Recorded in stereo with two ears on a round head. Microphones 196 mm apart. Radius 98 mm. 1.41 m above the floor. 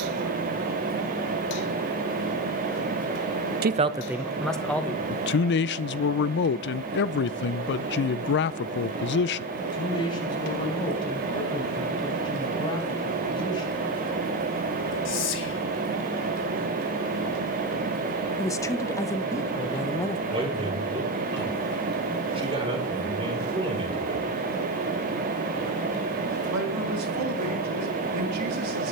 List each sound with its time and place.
3.6 s a man speaking: 45° right (ahead or behind), 0.5 m; by 5.0 s 10° left (ahead or behind), 2 m
5.1 s a man speaking: 50° left (ahead or behind), 0.5 m
9.6 s a man speaking: 20° left (ahead or behind), 6.5 m
15.1 s whispering: 60° left (ahead or behind), 2 m
18.4 s a woman speaking: 15° left (ahead or behind), 1.0 m
20.3 s a man speaking: 25° right (ahead or behind), 4.5 m
26.5 s a man speaking: 90° right, 3 m